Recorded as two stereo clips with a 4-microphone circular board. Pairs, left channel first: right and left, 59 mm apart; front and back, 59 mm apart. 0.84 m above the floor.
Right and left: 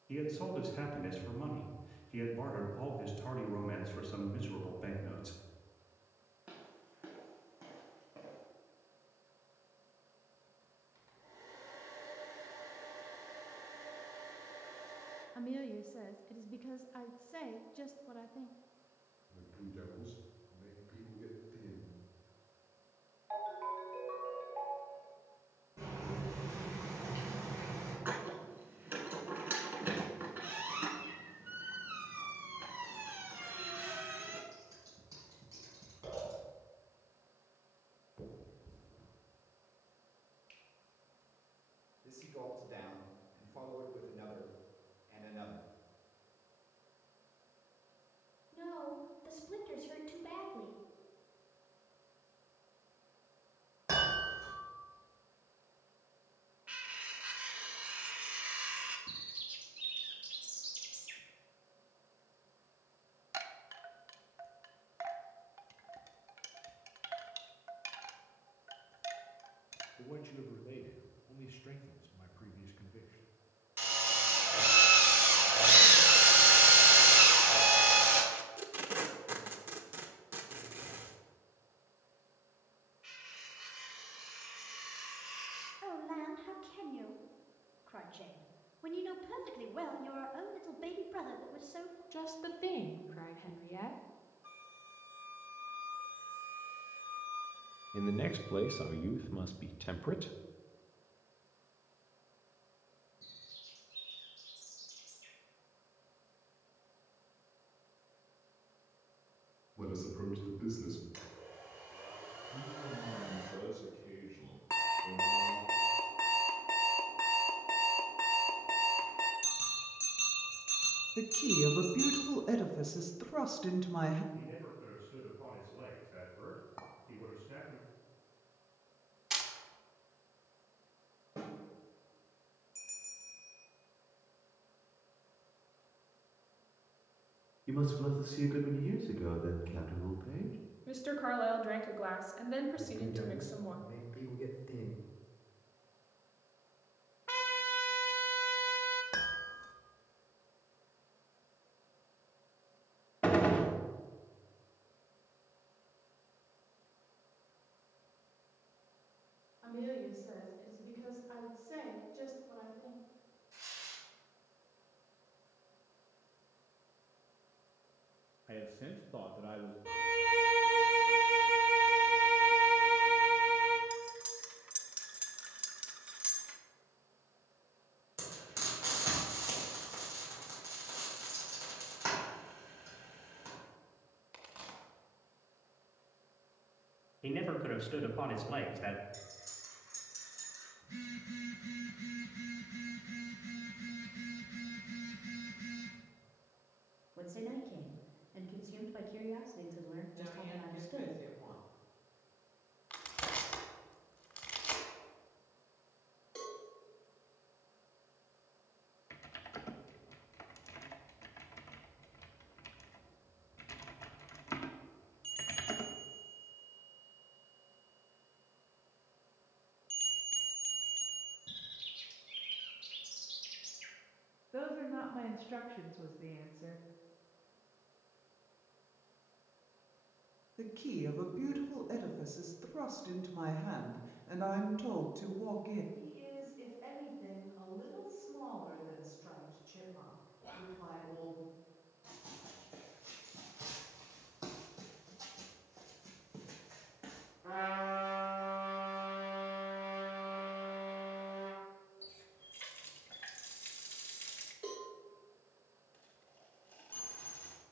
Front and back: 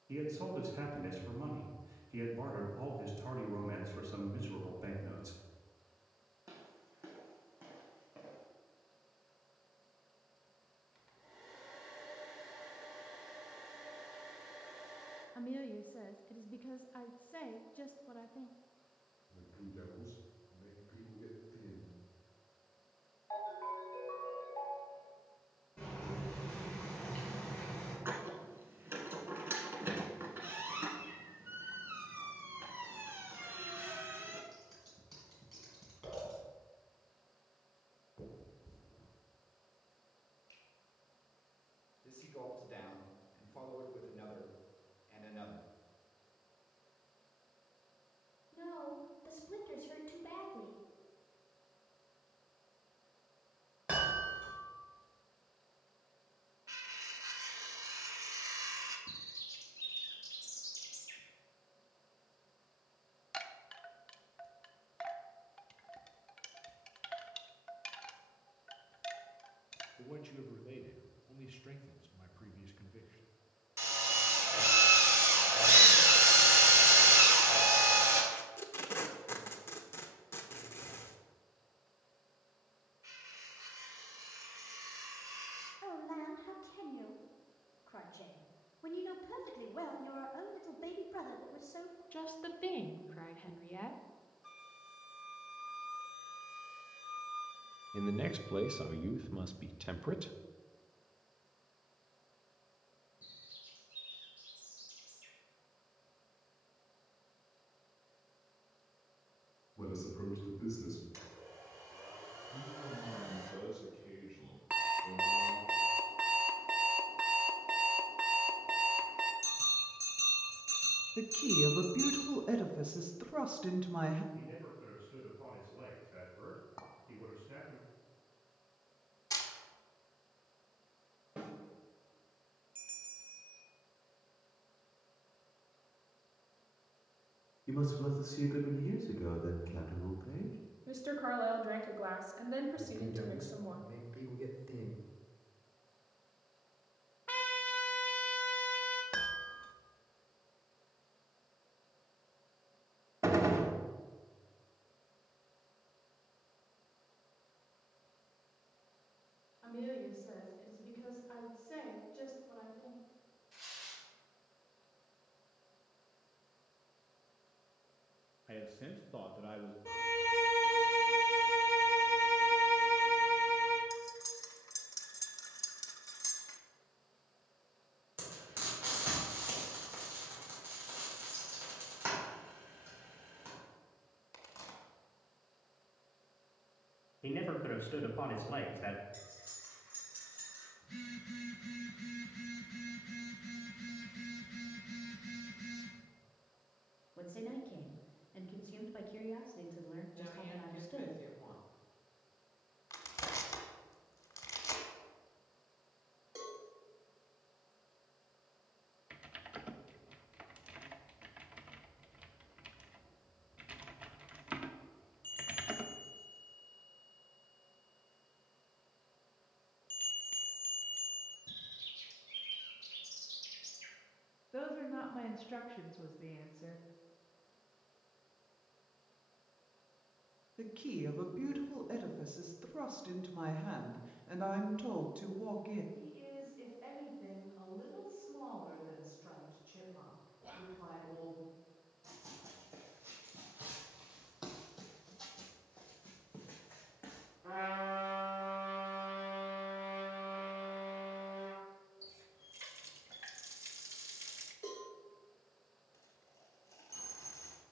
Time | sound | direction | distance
0.1 | a man speaking | 170° right | 1.9 m
6.5 | footsteps | 155° left | 2.5 m
10.9 | a hair dryer | 95° left | 1.6 m
15.3 | a woman speaking | 35° right | 0.6 m
19.3 | a man speaking | 35° left | 3 m
23.3 | a ringtone | 35° left | 3.5 m
25.8 | boiling | 75° left | 3.5 m
28.1 | a squeak | 140° left | 1.3 m
34.5 | scissors | 85° left | 4 m
38.2 | a finger snap | 15° left | 3.5 m
42.0 | a man speaking | 70° left | 1.9 m
48.5 | a woman speaking | 30° right | 1.2 m
53.9 | a chime | 115° left | 3.5 m
56.7 | cutlery clinking | 155° left | 0.8 m
59.1 | a bird | 20° left | 1.5 m
63.3 | a chime | 75° left | 0.5 m
70.0 | a man speaking | 105° right | 1.0 m
73.8 | a drill | 140° left | 1.5 m
78.3 | tape being pulled | 40° left | 0.6 m
83.0 | cutlery clinking | 170° left | 1.9 m
85.8 | a woman speaking | 20° left | 1.6 m
92.1 | a woman speaking | 60° right | 0.8 m
94.4 | a flute | 100° left | 0.6 m
97.9 | a man speaking | 120° right | 0.5 m
103.2 | a bird | 115° left | 2.5 m
109.8 | a man speaking | 20° left | 3 m
111.1 | a blender | 150° left | 4 m
112.5 | a man speaking | 95° left | 3.5 m
114.7 | an alarm clock | 115° right | 0.8 m
119.4 | a bell | 145° left | 3.5 m
121.2 | a woman speaking | 165° right | 0.9 m
124.3 | a man speaking | 130° left | 2.5 m
126.8 | a clink | 25° right | 0.8 m
129.3 | a camera shutter | 5° left | 0.9 m
131.4 | a snare drum | 105° left | 2.5 m
132.8 | a bell | 120° right | 0.6 m
137.7 | a man speaking | 25° left | 1.3 m
140.9 | a woman speaking | 175° left | 1.3 m
142.8 | a man speaking | 145° right | 2.0 m
147.3 | a trumpet | 55° right | 0.8 m
149.1 | a chime | 75° right | 0.5 m
153.2 | a gunshot | 155° right | 0.7 m
159.6 | a woman speaking | 75° left | 3 m
163.5 | tearing paper | 90° left | 2.5 m
168.5 | a man speaking | 100° left | 0.6 m
169.8 | a violin | 35° left | 1.5 m
173.9 | cutlery clinking | 20° left | 0.6 m
178.2 | frying | 130° left | 3.5 m
184.3 | a crack | 25° left | 1.2 m
187.2 | a man speaking | 5° right | 1.2 m
189.1 | cutlery clinking | 120° left | 3.5 m
190.8 | a phone buzzing | 85° left | 2.5 m
197.2 | a woman speaking | 60° left | 1.6 m
200.1 | a woman speaking | 55° left | 2.5 m
202.9 | crushing | 25° right | 1.1 m
206.3 | a cowbell | 170° right | 2 m
209.1 | typing on a keyboard | 115° right | 0.5 m
215.2 | a bell | 30° right | 0.9 m
221.5 | a bird | 160° left | 1.5 m
224.5 | a woman speaking | 70° left | 0.7 m
230.6 | a woman speaking | 110° left | 1.2 m
235.9 | a woman speaking | 125° left | 4 m
240.4 | whispering | 125° right | 0.8 m
242.0 | running footsteps | 155° left | 2.5 m
247.4 | a trumpet | 130° left | 2.5 m
252.0 | a running tap | 145° right | 0.8 m
254.6 | a cowbell | 30° left | 2.5 m
255.9 | a dropped coin | 30° right | 1.1 m